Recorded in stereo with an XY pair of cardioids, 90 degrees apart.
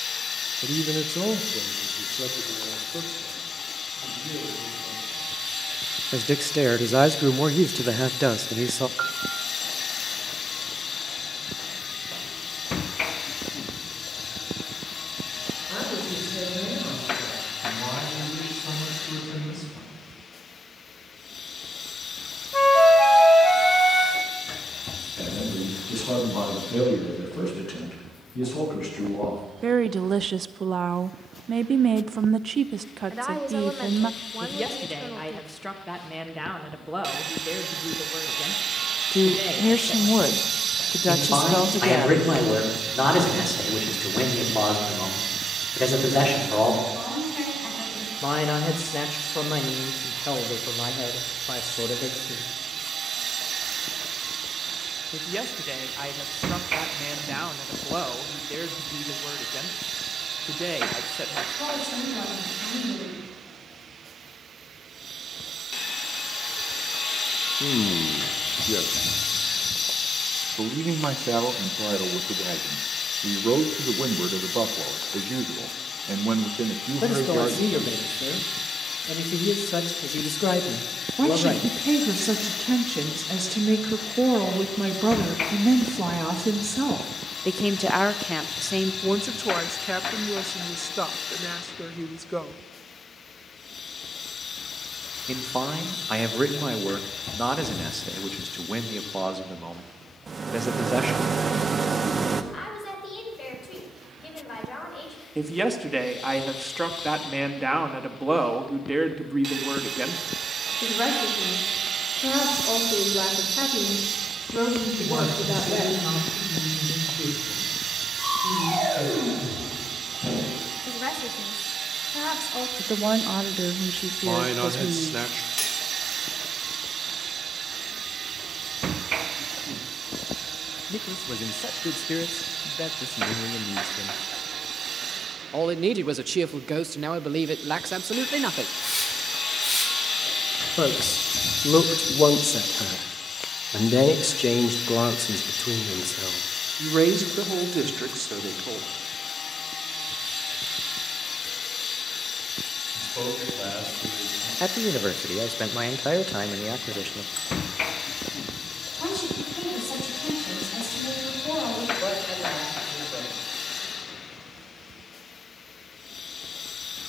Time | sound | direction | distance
0.6 | a man speaking | 40° right | 0.8 m
6.1 | a man speaking | 10° right | 0.6 m
9.0 | a piano | 60° right | 0.6 m
15.7 | a woman speaking | 15° left | 6 m
17.6 | a man speaking | 40° left | 9.5 m
22.5 | a flute | 25° left | 2.0 m
25.2 | a man speaking | 70° left | 9.5 m
29.6 | a woman speaking | 45° right | 0.5 m
33.1 | a woman speaking | 5° right | 1.1 m
34.4 | a woman speaking | 10° left | 1.3 m
39.1 | a woman speaking | 35° left | 0.8 m
41.1 | a man speaking | 45° left | 4.5 m
46.9 | a woman speaking | 30° left | 9 m
48.2 | a man speaking | 45° left | 1.2 m
55.1 | a woman speaking | 10° right | 1.0 m
61.6 | a woman speaking | 50° left | 8.5 m
67.6 | a man speaking | 50° left | 0.9 m
70.6 | a man speaking | 40° right | 0.9 m
77.0 | a man speaking | 60° left | 1.3 m
81.2 | a woman speaking | 5° right | 1.5 m
87.5 | a woman speaking | 15° left | 0.7 m
89.0 | a woman speaking | 5° left | 0.8 m
95.3 | a man speaking | 10° right | 1.5 m
100.3 | a rattle | 30° right | 1.3 m
102.5 | a woman speaking | 55° left | 5.5 m
105.3 | a woman speaking | 5° right | 1.7 m
110.8 | a woman speaking | 30° left | 3 m
115.0 | a woman speaking | 5° left | 3 m
118.2 | crushing | 15° left | 6.5 m
120.9 | a woman speaking | 55° left | 1.9 m
122.8 | a woman speaking | 35° right | 0.8 m
124.2 | a man speaking | 45° right | 1.0 m
125.6 | cutlery clinking | 10° left | 2.5 m
130.9 | a man speaking | 50° left | 0.6 m
135.5 | a man speaking | 45° right | 0.5 m
138.8 | a hiss | 25° left | 5 m
140.8 | a man speaking | 45° left | 1.0 m
146.8 | a woman speaking | 50° right | 1.4 m
152.9 | a man speaking | 15° left | 4 m
154.6 | a man speaking | 5° right | 0.7 m
157.4 | dishes clattering | 35° left | 4.5 m
159.0 | a woman speaking | 55° left | 8 m
162.0 | a man speaking | 30° left | 4 m